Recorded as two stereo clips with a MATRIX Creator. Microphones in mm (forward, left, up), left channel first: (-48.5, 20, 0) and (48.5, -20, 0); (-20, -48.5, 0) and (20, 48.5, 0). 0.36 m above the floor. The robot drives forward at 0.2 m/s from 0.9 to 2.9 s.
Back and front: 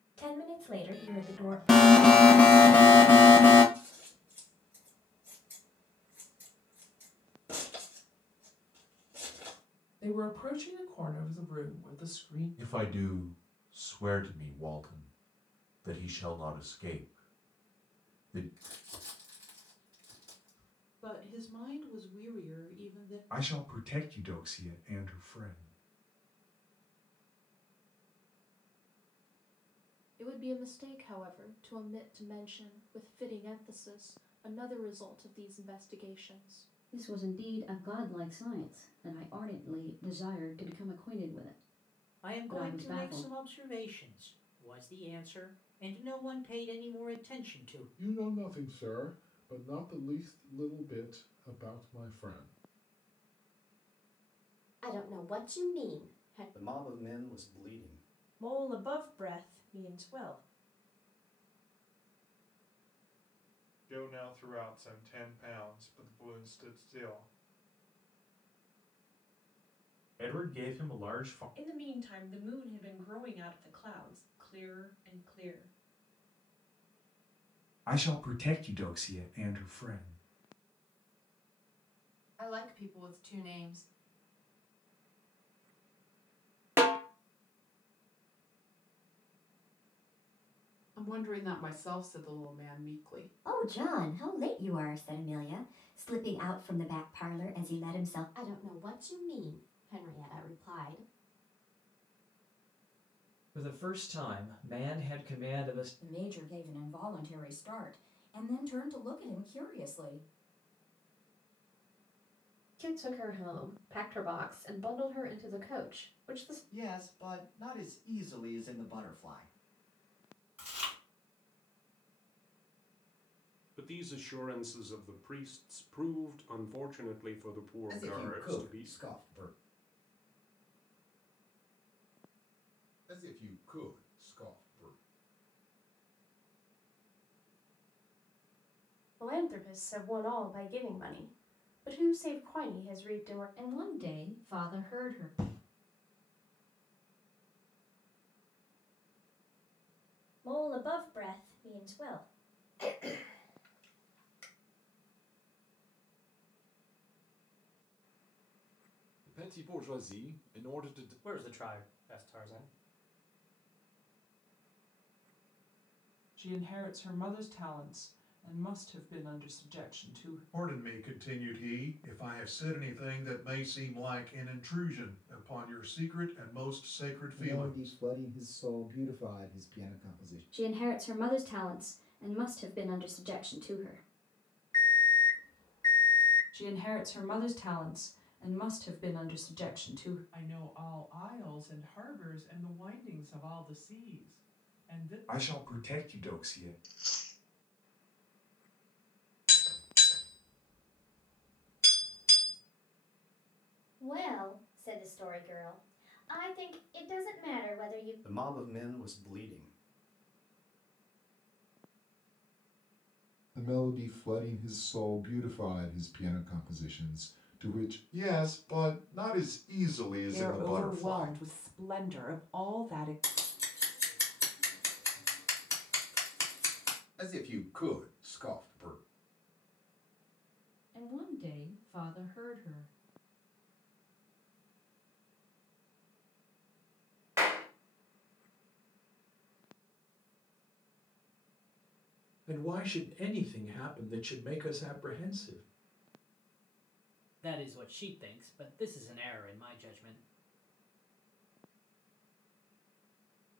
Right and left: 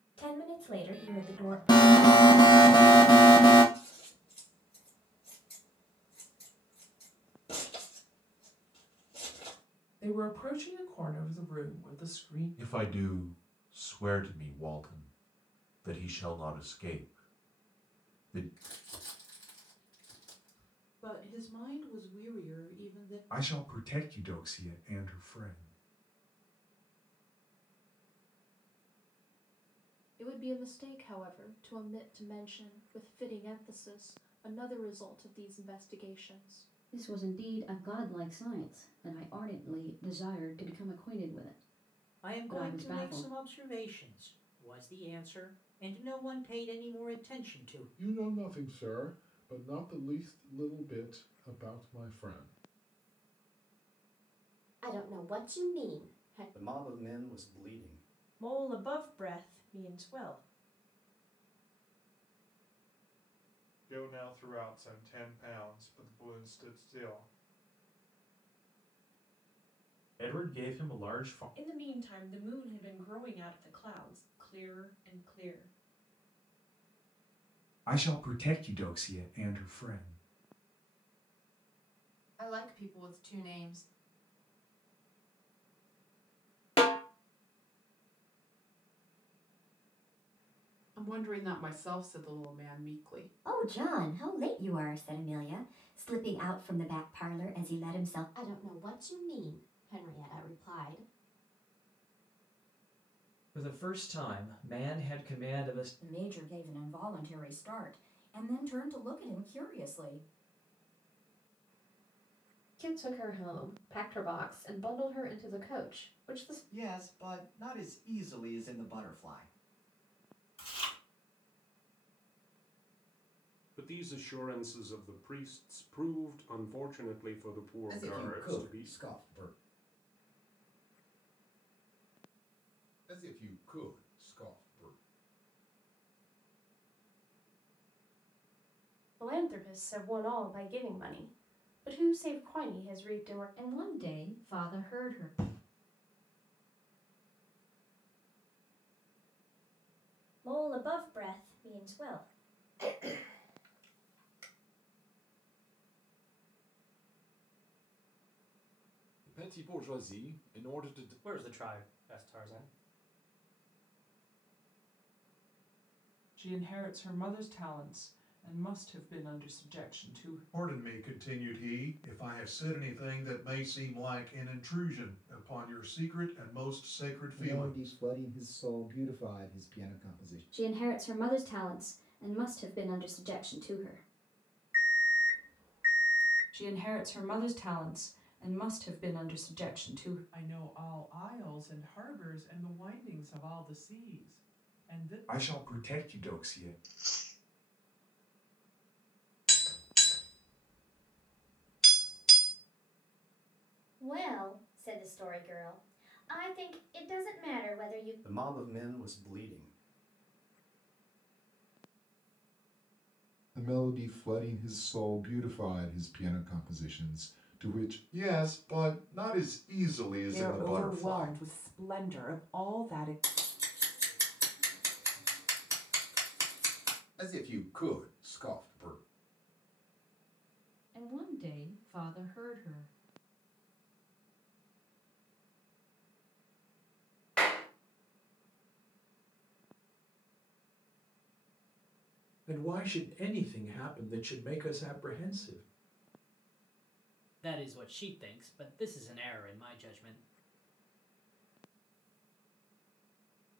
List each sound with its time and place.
0.2 s a woman speaking: 95° right, 2.0 m; by 1.6 s 100° right, 2.0 m
1.7 s an alarm: 115° right, 0.6 m; by 3.6 s 140° right, 0.7 m
3.7 s scissors: 95° right, 1.8 m
10.0 s a woman speaking: 165° right, 1.4 m
12.6 s a man speaking: 60° right, 1.4 m
18.6 s crumpling: 70° right, 2 m
21.0 s a woman speaking: 135° right, 1.1 m
23.3 s a man speaking: 95° right, 1.9 m
30.2 s a woman speaking: 65° right, 0.8 m
36.9 s a woman speaking: 80° right, 1.1 m
42.2 s a man speaking: 155° right, 0.9 m
48.0 s a man speaking: 170° left, 1.7 m
54.8 s a woman speaking: 105° left, 0.8 m
56.5 s a man speaking: 150° left, 1.4 m
58.4 s a woman speaking: 45° right, 1.1 m
63.9 s a man speaking: 130° right, 1.2 m
70.2 s a man speaking: 105° right, 2.5 m
71.5 s a woman speaking: 105° right, 2.5 m
77.9 s a man speaking: 110° right, 1.8 m
82.4 s a woman speaking: 95° right, 2 m
86.8 s a snare drum: 90° right, 0.7 m
91.0 s a woman speaking: 145° left, 1.2 m
93.5 s a woman speaking: straight behind, 1.6 m
98.3 s a woman speaking: 90° right, 2 m
103.5 s a man speaking: 55° right, 1.4 m
106.0 s a woman speaking: straight behind, 1.3 m
112.8 s a woman speaking: 80° right, 1.6 m
116.7 s a man speaking: 175° right, 1.4 m
120.6 s chewing: 95° right, 2 m
123.8 s a man speaking: 110° right, 0.8 m
127.9 s a man speaking: 110° right, 1.6 m
133.1 s a man speaking: 50° right, 1.5 m
139.2 s a woman speaking: 130° left, 1.6 m
143.6 s a woman speaking: 95° right, 2 m
145.4 s an explosion: 60° right, 1.3 m
150.4 s a woman speaking: 125° left, 1.2 m
152.8 s throat clearing: 105° left, 1.4 m
159.3 s a man speaking: 75° right, 0.8 m
161.2 s a man speaking: 130° left, 0.9 m
166.4 s a woman speaking: 65° right, 2 m
170.5 s a man speaking: 145° right, 1.7 m
177.4 s a man speaking: 60° right, 1.8 m
180.5 s a woman speaking: 90° right, 0.9 m
184.7 s an alarm clock: 125° left, 0.6 m
186.5 s a woman speaking: 150° left, 1.7 m
190.3 s a woman speaking: 145° right, 1.9 m
195.3 s a man speaking: 160° right, 1.1 m
196.8 s chewing: 130° left, 0.8 m
199.5 s tapping: 165° left, 1.1 m
204.0 s a woman speaking: 150° left, 1.5 m
208.2 s a man speaking: 65° left, 0.9 m
213.6 s a man speaking: 150° left, 1.5 m
218.1 s a man speaking: 135° left, 1.2 m
220.3 s a woman speaking: 90° right, 0.8 m
223.2 s scissors: 110° left, 0.9 m
227.2 s a man speaking: 125° right, 1.3 m
230.9 s a woman speaking: 145° left, 1.5 m
237.4 s a clap: 45° right, 0.8 m
242.5 s a man speaking: 135° right, 1.0 m
247.4 s a man speaking: 30° right, 0.8 m